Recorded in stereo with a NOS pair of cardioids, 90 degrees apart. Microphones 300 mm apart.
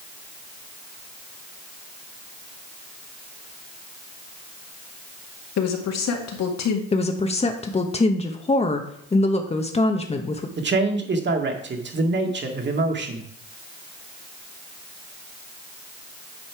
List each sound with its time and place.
5.6 s a woman speaking: 60° left, 2 m
6.9 s a woman speaking: 20° left, 1.1 m
10.6 s a man speaking: 35° right, 2 m